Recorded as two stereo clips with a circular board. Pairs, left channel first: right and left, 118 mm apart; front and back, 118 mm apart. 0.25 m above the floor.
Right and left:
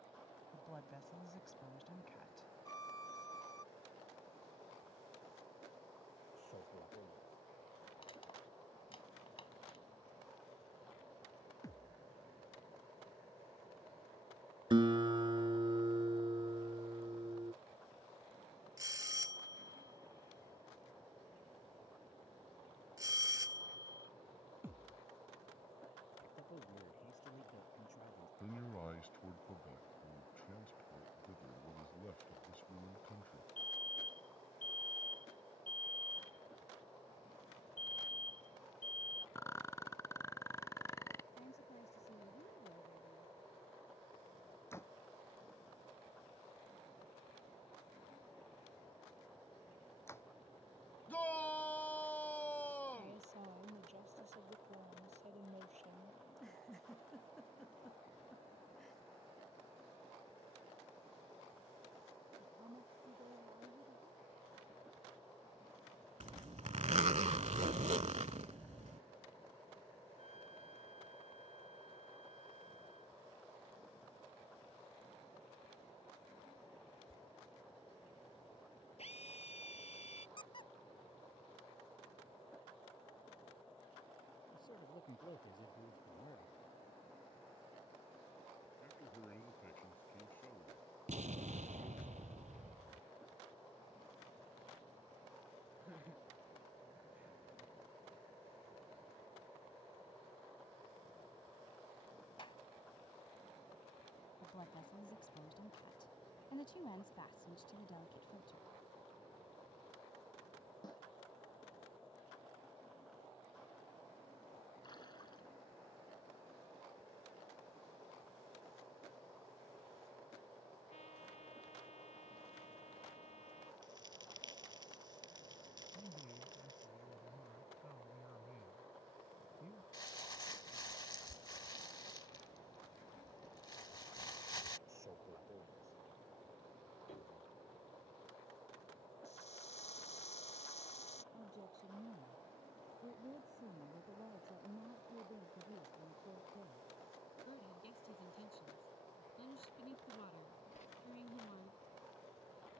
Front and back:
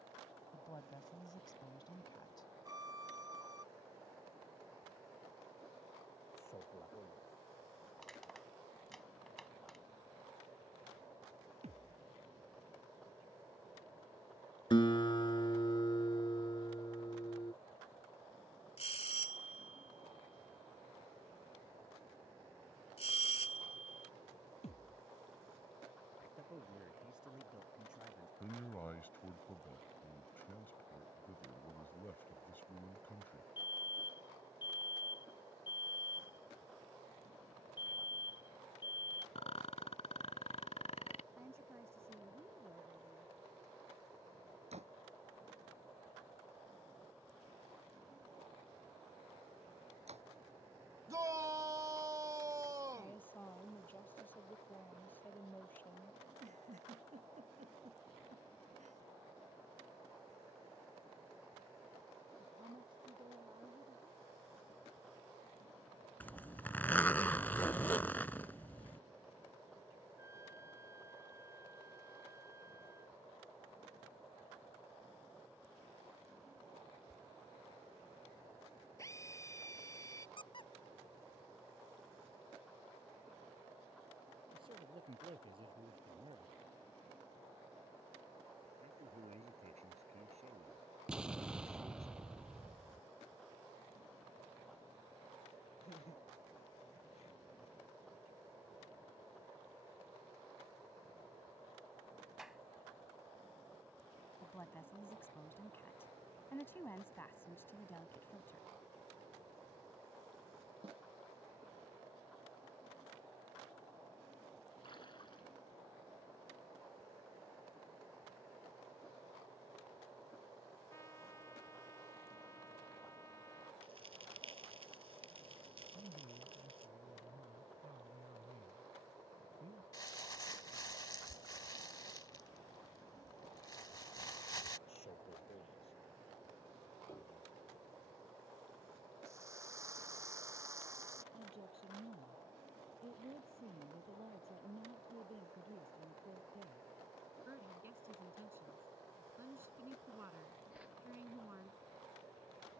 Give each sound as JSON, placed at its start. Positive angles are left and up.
{"t": 0.5, "sound": "a woman speaking", "azimuth_deg": -5}
{"t": 2.6, "sound": "a violin", "azimuth_deg": -135}
{"t": 6.4, "sound": "a man speaking", "azimuth_deg": -70}
{"t": 8.0, "sound": "crushing", "azimuth_deg": -85}
{"t": 11.6, "sound": "a thud", "azimuth_deg": -150}
{"t": 14.7, "sound": "a guitar", "azimuth_deg": 45}
{"t": 18.8, "sound": "a bell", "azimuth_deg": 30}
{"t": 24.6, "sound": "a thud", "azimuth_deg": 20}
{"t": 26.1, "sound": "a man speaking", "azimuth_deg": -100}
{"t": 28.4, "sound": "a man speaking", "azimuth_deg": -35}
{"t": 33.6, "sound": "a fire alarm", "azimuth_deg": -20}
{"t": 39.4, "sound": "a rattle", "azimuth_deg": -25}
{"t": 41.4, "sound": "a woman speaking", "azimuth_deg": -110}
{"t": 44.7, "sound": "a door slam", "azimuth_deg": -160}
{"t": 51.1, "sound": "a shout", "azimuth_deg": -155}
{"t": 53.0, "sound": "a woman speaking", "azimuth_deg": 75}
{"t": 56.2, "sound": "a giggle", "azimuth_deg": -175}
{"t": 62.4, "sound": "a woman speaking", "azimuth_deg": 130}
{"t": 66.2, "sound": "a zipper", "azimuth_deg": 75}
{"t": 70.2, "sound": "a trumpet", "azimuth_deg": 115}
{"t": 77.1, "sound": "tearing paper", "azimuth_deg": 85}
{"t": 79.0, "sound": "a drill", "azimuth_deg": -65}
{"t": 80.4, "sound": "a squeak", "azimuth_deg": -45}
{"t": 84.5, "sound": "a man speaking", "azimuth_deg": -140}
{"t": 88.8, "sound": "a man speaking", "azimuth_deg": -165}
{"t": 91.1, "sound": "an explosion", "azimuth_deg": 95}
{"t": 95.8, "sound": "laughter", "azimuth_deg": 15}
{"t": 102.4, "sound": "a clap", "azimuth_deg": -95}
{"t": 104.4, "sound": "a woman speaking", "azimuth_deg": -65}
{"t": 110.8, "sound": "a snare drum", "azimuth_deg": -145}
{"t": 114.8, "sound": "a splash", "azimuth_deg": -45}
{"t": 120.9, "sound": "a trumpet", "azimuth_deg": -65}
{"t": 123.8, "sound": "a crack", "azimuth_deg": 140}
{"t": 125.9, "sound": "a man speaking", "azimuth_deg": 170}
{"t": 129.9, "sound": "crumpling", "azimuth_deg": -45}
{"t": 134.9, "sound": "a man speaking", "azimuth_deg": 25}
{"t": 137.1, "sound": "a piano", "azimuth_deg": -70}
{"t": 139.2, "sound": "a drill", "azimuth_deg": -115}
{"t": 141.3, "sound": "a woman speaking", "azimuth_deg": 150}
{"t": 147.4, "sound": "a woman speaking", "azimuth_deg": -115}
{"t": 150.7, "sound": "a whoosh", "azimuth_deg": -100}